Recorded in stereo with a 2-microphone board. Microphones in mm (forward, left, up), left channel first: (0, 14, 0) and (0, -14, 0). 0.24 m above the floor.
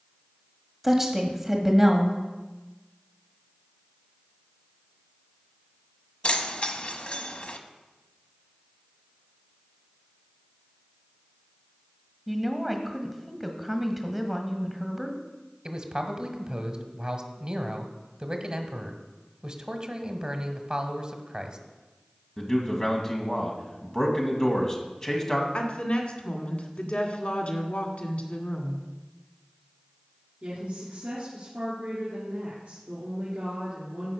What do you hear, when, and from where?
0.8 s a woman speaking: 10° right (ahead or behind), 1.2 m
6.2 s keys jangling: 45° left (ahead or behind), 0.9 m
12.3 s a woman speaking: centre (ahead or behind), 1.4 m
15.7 s a man speaking: 30° right (ahead or behind), 1.2 m
22.4 s a man speaking: 20° left (ahead or behind), 1.9 m
25.5 s a woman speaking: 55° left (ahead or behind), 1.9 m
30.4 s a woman speaking: 45° right (ahead or behind), 3.5 m